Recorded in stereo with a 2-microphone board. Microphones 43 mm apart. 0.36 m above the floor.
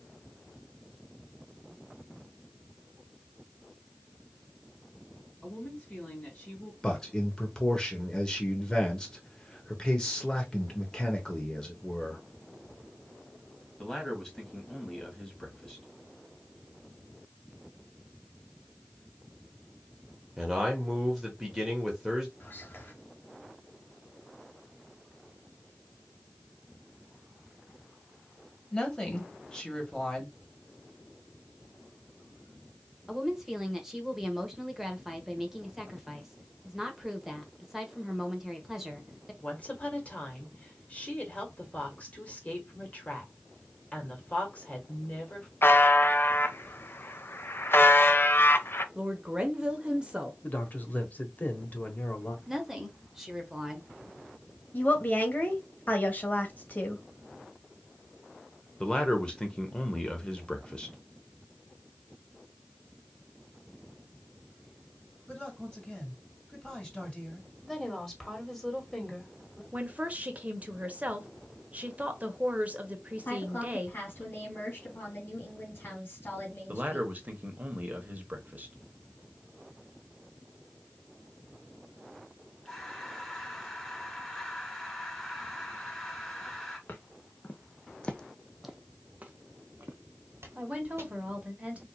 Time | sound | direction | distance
5.4 | a woman speaking | 25° left (ahead or behind) | 2.5 m
6.8 | a man speaking | 15° left (ahead or behind) | 0.9 m
13.8 | a man speaking | 15° left (ahead or behind) | 2.5 m
20.4 | a man speaking | 5° right (ahead or behind) | 1.0 m
22.4 | whispering | 50° left (ahead or behind) | 1.3 m
28.7 | a woman speaking | 20° left (ahead or behind) | 1.5 m
33.1 | a woman speaking | 10° right (ahead or behind) | 1.0 m
39.4 | a woman speaking | 30° left (ahead or behind) | 1.6 m
45.6 | a buzzer | 60° left (ahead or behind) | 0.5 m
49.0 | a woman speaking | 20° right (ahead or behind) | 0.9 m
50.4 | a man speaking | 40° left (ahead or behind) | 1.1 m
52.5 | a woman speaking | 5° right (ahead or behind) | 1.2 m
54.7 | a woman speaking | 40° left (ahead or behind) | 1.3 m
58.8 | a man speaking | 20° left (ahead or behind) | 1.0 m
65.3 | a man speaking | 15° left (ahead or behind) | 1.8 m
67.7 | a woman speaking | centre (ahead or behind) | 1.8 m
69.7 | a woman speaking | 35° right (ahead or behind) | 1.0 m
73.2 | a woman speaking | 55° left (ahead or behind) | 1.9 m
76.7 | a man speaking | 40° right (ahead or behind) | 1.1 m
82.7 | breathing | 15° left (ahead or behind) | 1.6 m
86.9 | footsteps | 45° left (ahead or behind) | 1.2 m
90.5 | a woman speaking | 30° right (ahead or behind) | 1.5 m